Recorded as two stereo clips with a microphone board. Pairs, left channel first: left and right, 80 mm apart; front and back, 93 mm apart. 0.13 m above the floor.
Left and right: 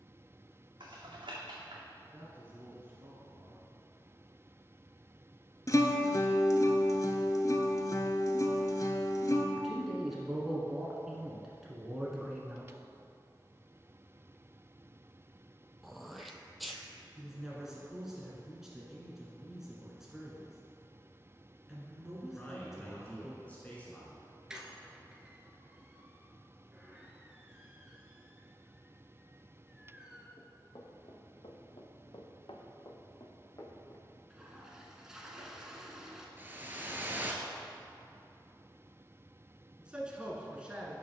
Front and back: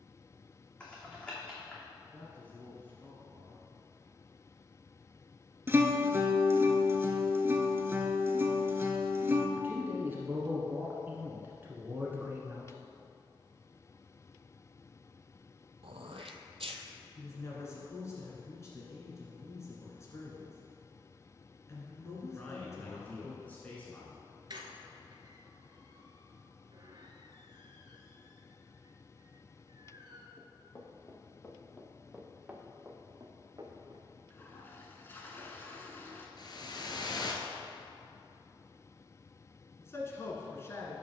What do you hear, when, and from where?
0.8 s typing on a keyboard: 80° right, 1.8 m
2.1 s a man speaking: 50° right, 1.3 m
5.7 s a guitar: 120° left, 0.6 m
9.6 s a man speaking: 165° right, 1.3 m
15.8 s throat clearing: straight behind, 0.6 m
17.2 s a woman speaking: 10° right, 1.9 m
22.3 s a man speaking: 50° left, 1.3 m
24.5 s a squeak: 170° right, 0.8 m
30.4 s running footsteps: 55° left, 1.7 m; by 34.0 s 140° left, 1.7 m
34.3 s a toilet flushing: 20° right, 0.9 m
36.4 s a whoosh: 30° right, 0.9 m
39.8 s a man speaking: 25° right, 1.2 m